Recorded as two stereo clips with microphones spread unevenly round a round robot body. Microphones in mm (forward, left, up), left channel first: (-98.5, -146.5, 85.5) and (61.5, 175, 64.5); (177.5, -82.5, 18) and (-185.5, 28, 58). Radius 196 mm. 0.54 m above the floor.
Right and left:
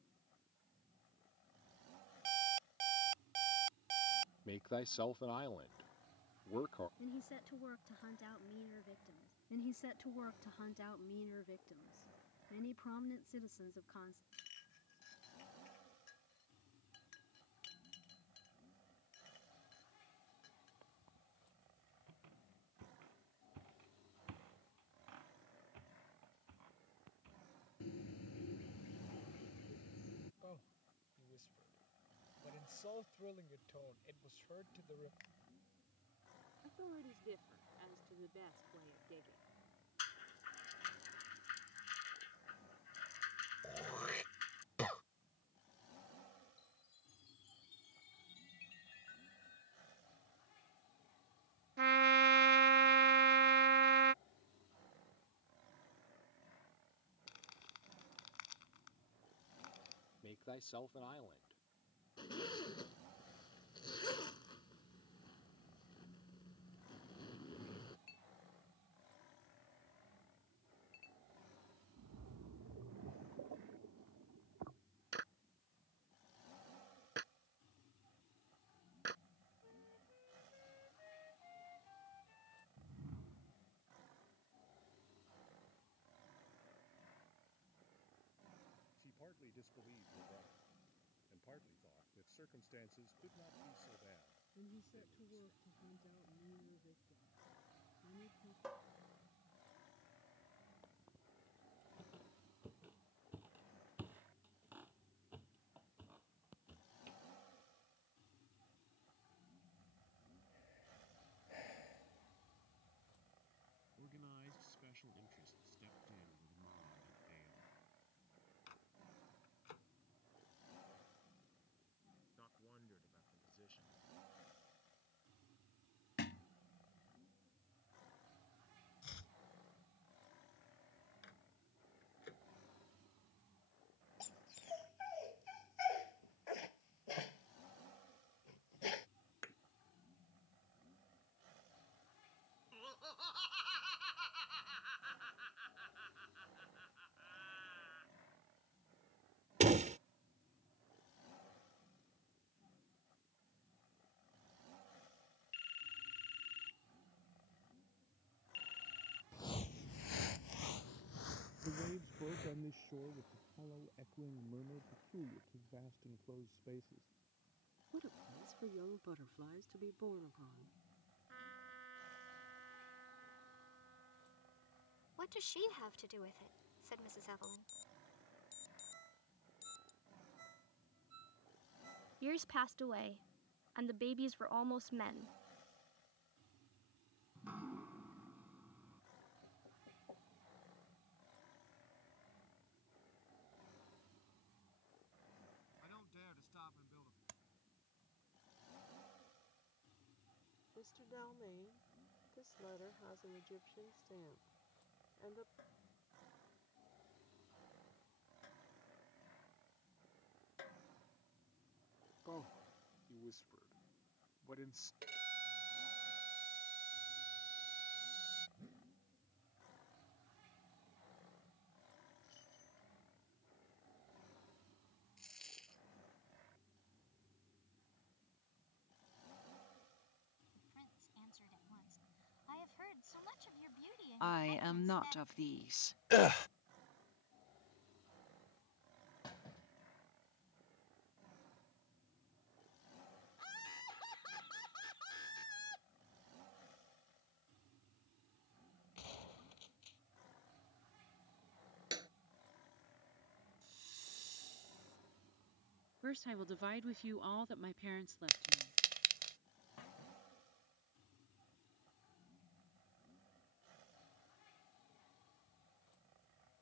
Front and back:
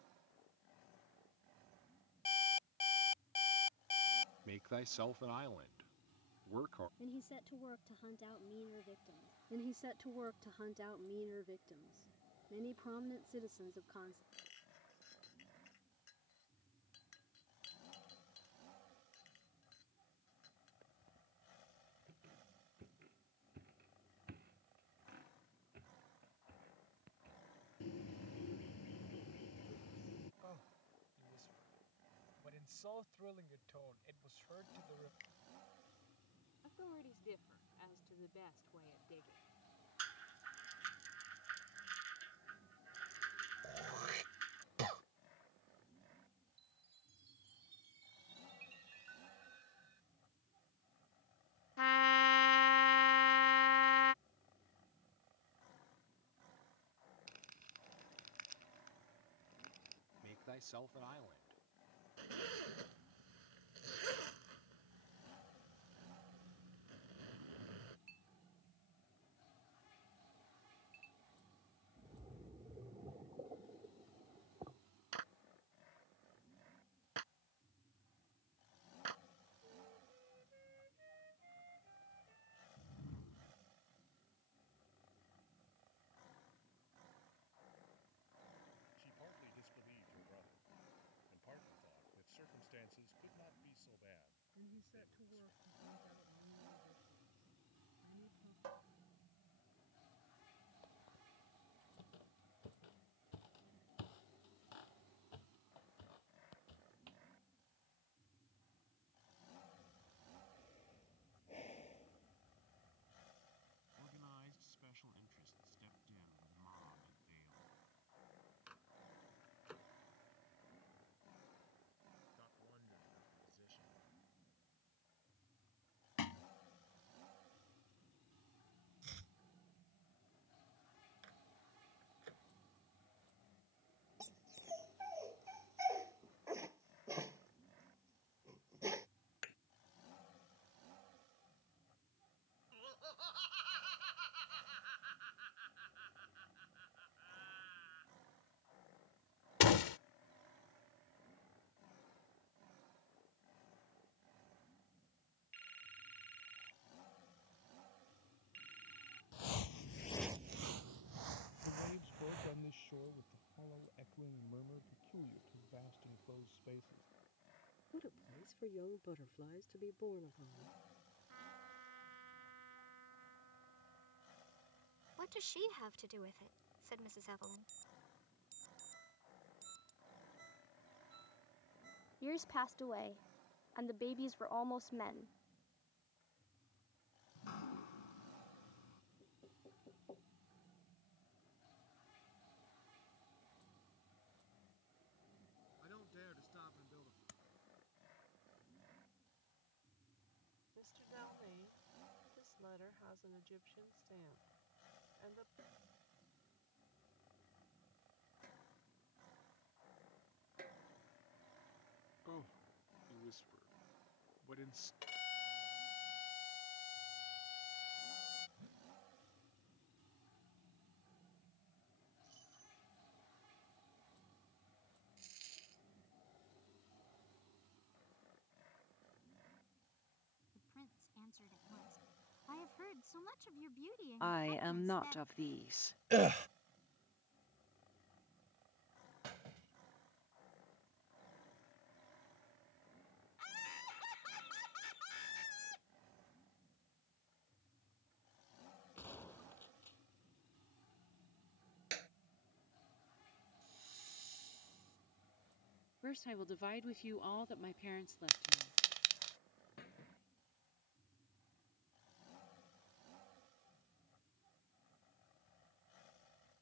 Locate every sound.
2.2 s an alarm clock: 60° left
4.5 s a man speaking: 170° left
7.0 s a woman speaking: 80° right
9.5 s a woman speaking: 115° right
14.3 s a clink: 70° right
20.8 s a squeak: 100° left
27.8 s a bird: 65° right
30.4 s a man speaking: 175° left
35.2 s a finger snap: 85° right
36.6 s a woman speaking: 20° left
40.0 s a rattle: 145° right
43.6 s throat clearing: 155° left
46.6 s a chime: 150° right
51.8 s a trumpet: 15° left
57.3 s crumpling: 130° right
60.2 s a man speaking: 170° left
62.2 s a zipper: 165° left
68.1 s a clink: 150° right
72.0 s a splash: 85° left
75.1 s a clap: 125° left
79.6 s a flute: 135° right
82.8 s a whoosh: 25° left
89.0 s a man speaking: 35° right
94.5 s a woman speaking: 170° left
98.6 s a cupboard door: 150° left
100.8 s a squeak: 20° right
107.1 s a cupboard door: 130° left
109.8 s breathing: 90° right
114.0 s a man speaking: 130° left
118.7 s a microwave: 110° right
122.4 s a man speaking: 155° left
126.2 s a thud: 55° right
129.0 s chopping: 155° right
131.2 s a microwave: straight behind
134.2 s a dog barking: 115° right
139.4 s a thud: 35° right
142.7 s laughter: 155° left
149.6 s a door slam: 5° right
155.5 s a phone ringing: 105° right
159.3 s footsteps: 35° right; by 162.6 s straight behind
161.6 s a man speaking: 20° right
167.9 s a woman speaking: 45° left
171.3 s a trumpet: 120° left
175.2 s a woman speaking: 155° right
177.4 s an alarm: 150° right
178.9 s a ringtone: 100° left
182.2 s a woman speaking: 55° left
187.3 s dripping: 20° right
189.2 s knocking: 90° right
195.8 s a man speaking: 75° right
197.3 s tapping: 40° left
200.8 s a woman speaking: 165° left
205.6 s a cupboard door: 130° right
212.2 s a man speaking: 35° right
215.0 s a violin: 5° left
218.6 s a whoosh: 145° left
222.2 s keys jangling: 155° right
225.2 s a dropped coin: 155° left
230.6 s a woman speaking: 100° right
234.2 s a woman speaking: 95° right
236.1 s a gasp: 125° right
239.2 s a squeak: 165° left
243.4 s laughter: 40° right
249.0 s a gunshot: 100° right
251.9 s a clap: 140° left
253.6 s a hiss: 95° left
256.0 s a woman speaking: 30° left
258.3 s a pop: 130° left
259.8 s a squeak: 80° right